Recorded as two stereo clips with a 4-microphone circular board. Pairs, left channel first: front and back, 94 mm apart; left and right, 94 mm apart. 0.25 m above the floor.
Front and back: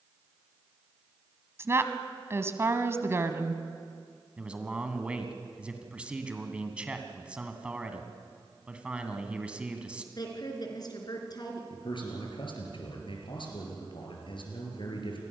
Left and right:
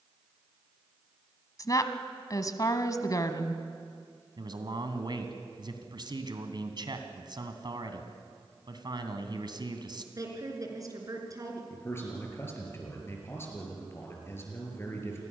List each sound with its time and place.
1.6 s a woman speaking: 125° left, 1.5 m
4.4 s a man speaking: 105° right, 2 m
10.1 s a woman speaking: 40° right, 4 m
11.7 s a man speaking: 25° left, 5 m